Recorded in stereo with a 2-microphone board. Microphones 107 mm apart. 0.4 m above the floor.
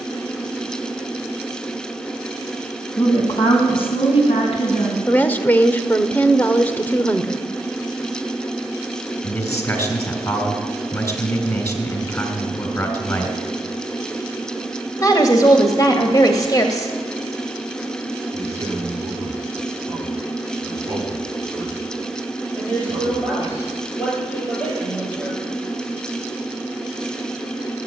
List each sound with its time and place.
3.0 s a woman speaking: 50° left (ahead or behind), 3.5 m; by 5.0 s 75° left (ahead or behind), 5.5 m
5.1 s a woman speaking: 15° left (ahead or behind), 1.0 m
9.2 s a man speaking: 25° left (ahead or behind), 3.5 m
15.0 s a woman speaking: 35° left (ahead or behind), 2.5 m
18.3 s a man speaking: 30° right (ahead or behind), 7.5 m
22.6 s a woman speaking: 15° left (ahead or behind), 8.5 m